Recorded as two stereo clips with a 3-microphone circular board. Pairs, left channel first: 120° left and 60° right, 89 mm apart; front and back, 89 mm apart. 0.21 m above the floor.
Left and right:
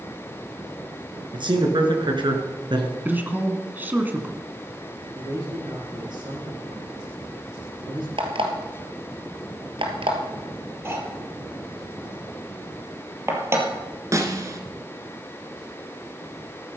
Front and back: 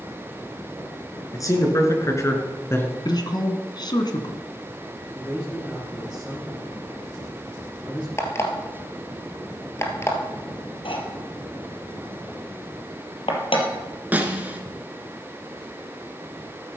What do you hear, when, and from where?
1.3 s a man speaking: 45° right, 3.5 m; by 3.0 s 60° right, 3 m
3.0 s a man speaking: 5° left, 2 m
5.2 s a man speaking: 80° right, 9 m
8.2 s an alarm clock: 60° right, 2.5 m
10.8 s cutlery clinking: straight ahead, 3 m
14.1 s a snare drum: 110° right, 1.8 m